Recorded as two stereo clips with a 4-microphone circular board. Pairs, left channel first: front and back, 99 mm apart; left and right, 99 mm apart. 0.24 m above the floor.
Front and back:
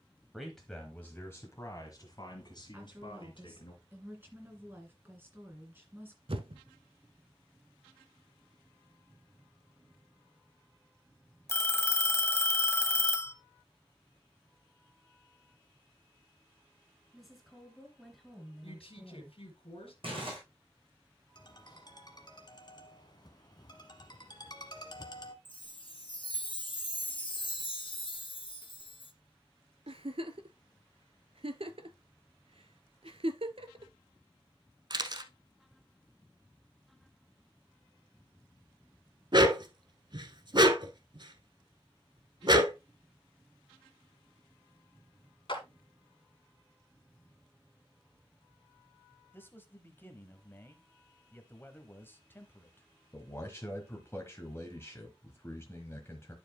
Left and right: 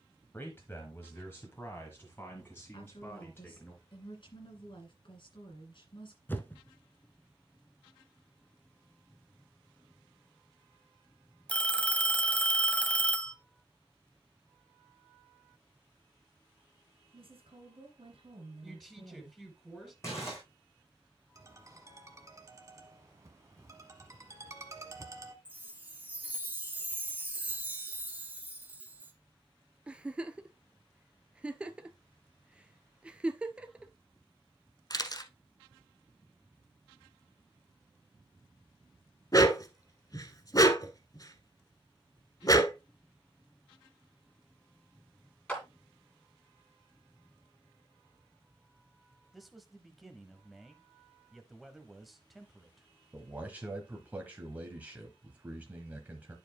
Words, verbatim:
Great, then, was their surprise to find Cassim's body all, taken away. Enrichment of life by storage must... Missus Colebrook went home the next day. You teach a few courses? This was the beginning of May, yet the weather was temperate. But why should I perplex your ladyship with reasoning that can turn...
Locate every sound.
0.3 s a man speaking: 95° left, 1.1 m; by 3.7 s 20° left, 2.5 m
2.7 s a woman speaking: 110° left, 2 m
6.3 s a whoosh: 160° left, 0.6 m
11.5 s a phone ringing: 30° left, 0.6 m
17.1 s a woman speaking: 90° right, 3 m
18.6 s a woman speaking: 5° left, 3 m
20.0 s crumpling: 150° left, 3.5 m
21.4 s a ringtone: 35° right, 1.1 m
25.4 s a chime: 20° right, 1.2 m
29.9 s a giggle: 170° right, 0.6 m
34.9 s a camera shutter: 135° left, 0.7 m
39.3 s a dog barking: 140° left, 0.8 m
45.5 s a clap: 15° left, 2.5 m
49.3 s a man speaking: straight ahead, 1.0 m
53.1 s a man speaking: 30° right, 1.2 m